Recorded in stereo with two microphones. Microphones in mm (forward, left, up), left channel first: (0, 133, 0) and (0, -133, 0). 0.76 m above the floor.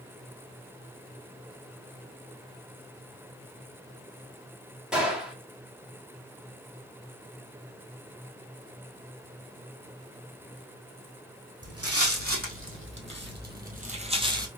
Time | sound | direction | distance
4.9 | a gunshot | 5° right (ahead or behind) | 1.4 m
11.6 | footsteps | 65° right (ahead or behind) | 1.8 m